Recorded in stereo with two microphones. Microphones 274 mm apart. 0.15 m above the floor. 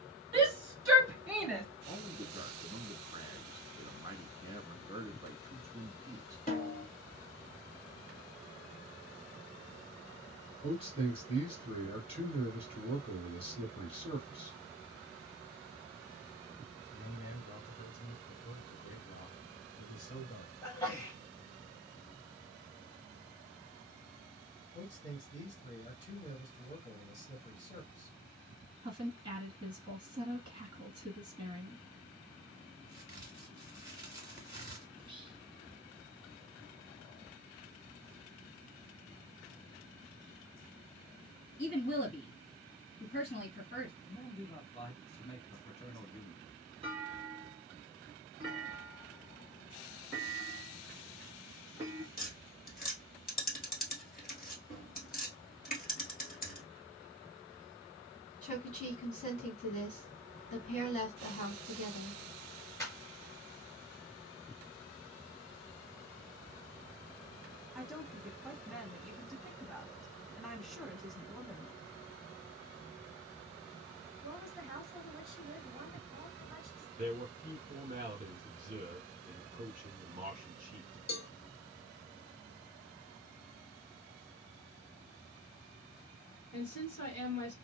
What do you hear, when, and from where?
0.3 s a shout: 20° right (ahead or behind), 1.5 m; by 1.6 s centre (ahead or behind), 1.2 m
1.9 s a man speaking: 15° right (ahead or behind), 2.0 m
6.5 s a snare drum: 30° left (ahead or behind), 1.7 m
10.6 s a man speaking: 20° left (ahead or behind), 1.9 m
16.9 s a man speaking: 25° left (ahead or behind), 1.8 m
20.6 s a sneeze: 10° left (ahead or behind), 1.2 m
24.7 s a man speaking: 30° left (ahead or behind), 2 m
28.8 s a woman speaking: 15° right (ahead or behind), 1.5 m
32.8 s a crack: 15° right (ahead or behind), 1.7 m
35.0 s whispering: 20° right (ahead or behind), 1.1 m
41.6 s a woman speaking: 35° left (ahead or behind), 1.7 m
44.1 s a man speaking: 20° left (ahead or behind), 1.1 m
46.8 s a clunk: 20° right (ahead or behind), 1.3 m
52.2 s tapping: 35° left (ahead or behind), 1.2 m
58.4 s a woman speaking: 25° left (ahead or behind), 1.8 m
62.8 s a clap: 10° left (ahead or behind), 1.6 m
67.8 s a woman speaking: centre (ahead or behind), 1.1 m
74.2 s a woman speaking: 20° right (ahead or behind), 1.2 m
77.0 s a man speaking: 30° right (ahead or behind), 1.2 m
81.1 s a cowbell: 75° left (ahead or behind), 0.5 m
86.5 s a woman speaking: 35° left (ahead or behind), 1.3 m